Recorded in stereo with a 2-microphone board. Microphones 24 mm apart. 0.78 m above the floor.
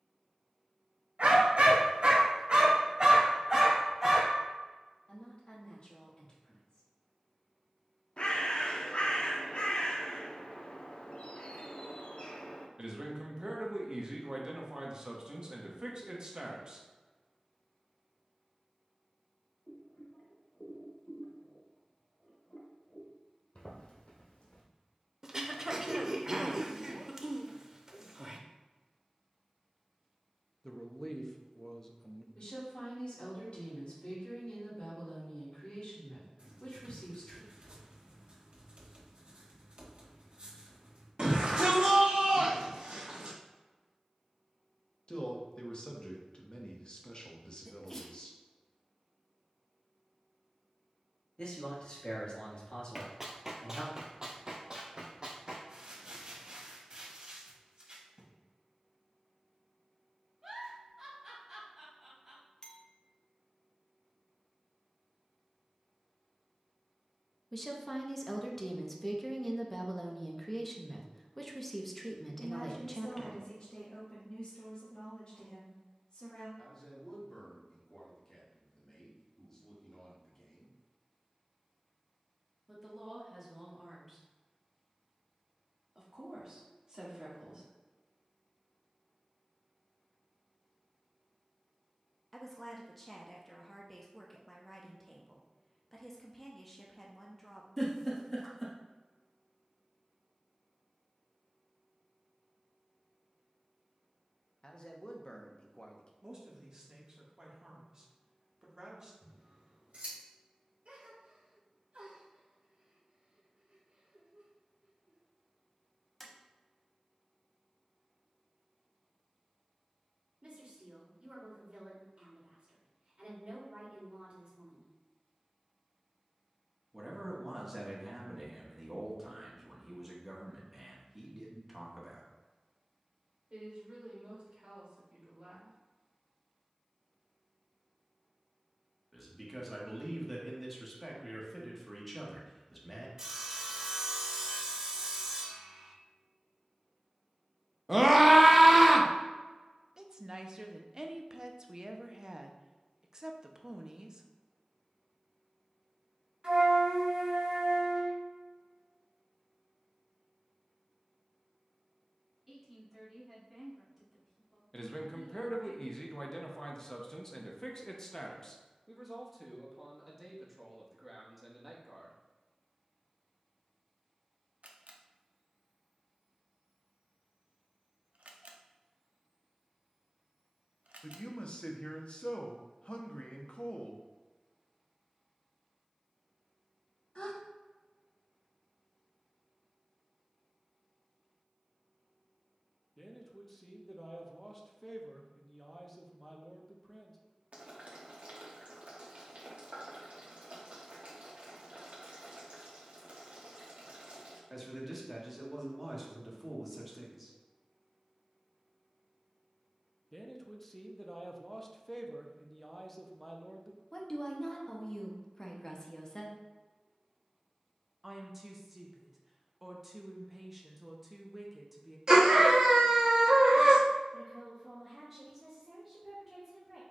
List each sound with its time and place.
1.2 s a dog barking: 75° right (ahead or behind), 1.1 m; by 4.4 s 15° right (ahead or behind), 1.8 m
5.1 s a woman speaking: 50° left (ahead or behind), 1.2 m
8.2 s a bird: 50° left (ahead or behind), 0.6 m
12.8 s a man speaking: 30° right (ahead or behind), 0.9 m
19.7 s boiling: 60° left (ahead or behind), 1.3 m
23.6 s footsteps: 50° left (ahead or behind), 1.4 m; by 24.6 s 70° left (ahead or behind), 2 m
25.2 s throat clearing: 25° right (ahead or behind), 0.5 m
30.6 s a man speaking: 20° left (ahead or behind), 0.5 m
32.4 s a woman speaking: 55° left (ahead or behind), 1.8 m
36.4 s writing: 60° right (ahead or behind), 1.5 m
41.2 s a shout: 50° right (ahead or behind), 1.5 m
45.1 s a man speaking: 45° left (ahead or behind), 0.8 m
47.6 s a sneeze: 20° left (ahead or behind), 0.7 m
51.4 s a man speaking: 50° left (ahead or behind), 1.2 m
53.0 s running footsteps: 10° right (ahead or behind), 0.8 m; by 55.6 s 40° right (ahead or behind), 1.8 m
55.7 s crumpling: 40° right (ahead or behind), 1.3 m
60.4 s a giggle: 20° right (ahead or behind), 1.7 m
62.6 s a clink: 25° left (ahead or behind), 0.6 m
67.5 s a woman speaking: 10° left (ahead or behind), 0.6 m
72.4 s a woman speaking: 45° left (ahead or behind), 1.4 m
76.6 s a man speaking: 25° left (ahead or behind), 1.4 m
82.7 s a woman speaking: 5° right (ahead or behind), 1.4 m
86.0 s a woman speaking: 35° right (ahead or behind), 1.6 m
92.3 s a woman speaking: 5° left (ahead or behind), 0.6 m
97.8 s a giggle: 10° left (ahead or behind), 1.1 m
104.6 s a man speaking: 40° left (ahead or behind), 0.7 m
106.2 s a man speaking: 30° right (ahead or behind), 1.2 m
109.2 s scissors: 70° right (ahead or behind), 2 m
110.8 s a gasp: 80° right, 1.4 m
116.2 s tapping: 5° left (ahead or behind), 0.9 m
120.4 s a woman speaking: 60° right (ahead or behind), 2.0 m
126.9 s a man speaking: 5° right (ahead or behind), 1.1 m
133.5 s a woman speaking: 60° right (ahead or behind), 2 m
139.1 s a man speaking: centre (ahead or behind), 1.1 m
143.2 s sawing: 25° right (ahead or behind), 0.8 m
147.9 s a scream: 5° right (ahead or behind), 0.7 m
150.0 s a woman speaking: 25° right (ahead or behind), 0.5 m
156.4 s a flute: 50° right (ahead or behind), 1.8 m
162.5 s a woman speaking: 10° right (ahead or behind), 1.8 m
164.7 s a man speaking: 25° left (ahead or behind), 0.6 m
168.9 s a man speaking: centre (ahead or behind), 1.0 m
174.6 s a camera shutter: 85° right, 0.5 m
181.0 s a man speaking: 55° left (ahead or behind), 0.7 m
187.2 s a gasp: 55° left (ahead or behind), 0.7 m
193.0 s a man speaking: 5° left (ahead or behind), 0.8 m
197.5 s boiling: 65° right (ahead or behind), 1.2 m
204.5 s a man speaking: 5° right (ahead or behind), 1.2 m
210.1 s a man speaking: 10° left (ahead or behind), 0.5 m
213.9 s a woman speaking: 30° left (ahead or behind), 0.8 m
218.0 s a woman speaking: 5° right (ahead or behind), 0.6 m
222.1 s a scream: 25° right (ahead or behind), 1.4 m
224.1 s a woman speaking: 5° right (ahead or behind), 0.9 m